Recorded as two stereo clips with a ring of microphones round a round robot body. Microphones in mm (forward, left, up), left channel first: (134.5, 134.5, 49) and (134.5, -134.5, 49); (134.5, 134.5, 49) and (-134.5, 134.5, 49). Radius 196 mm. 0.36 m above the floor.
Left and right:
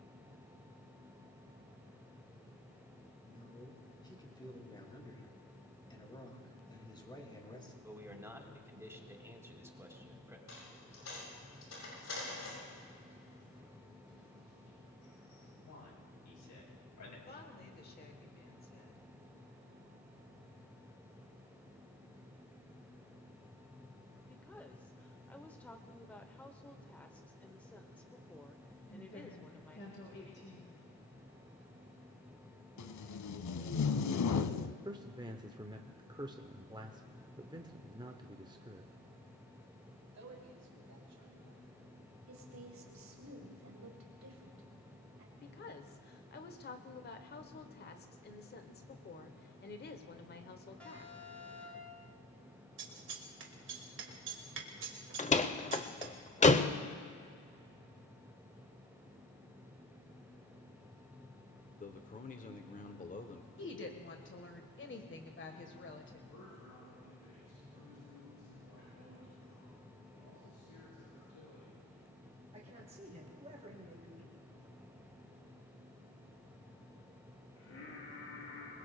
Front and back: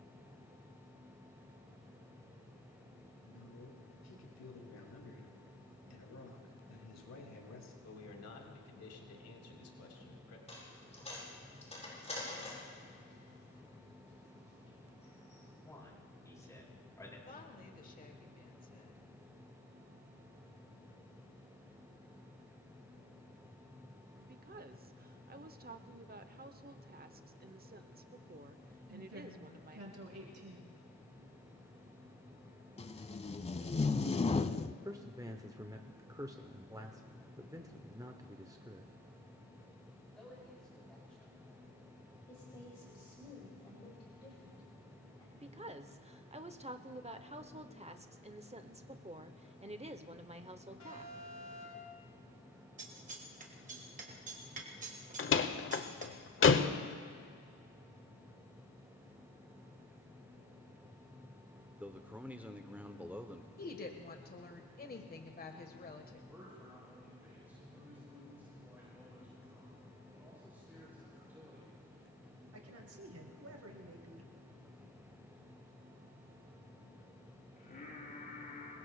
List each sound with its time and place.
3.2 s a man speaking: 15° left, 4.5 m
7.8 s a man speaking: 10° right, 3 m
10.5 s a dropped coin: 65° left, 8 m
15.6 s a man speaking: 80° left, 7 m
17.3 s a woman speaking: 50° left, 1.9 m
24.2 s a woman speaking: 170° left, 0.9 m
28.9 s a woman speaking: 150° left, 4 m
32.8 s tape being pulled: 70° left, 0.9 m
34.9 s a man speaking: 130° right, 0.8 m
40.1 s a man speaking: 85° right, 3 m
42.3 s a woman speaking: 75° right, 4.5 m
45.3 s a woman speaking: 120° left, 1.0 m
50.8 s an alarm: 5° left, 7.5 m
52.8 s scissors: 120° right, 1.5 m
55.2 s a door slam: 30° left, 1.1 m
61.8 s a man speaking: 100° left, 0.9 m
63.6 s a woman speaking: 50° left, 1.6 m
66.3 s a man speaking: 95° left, 7 m
72.5 s a man speaking: 155° right, 1.8 m
77.6 s singing: 55° left, 6 m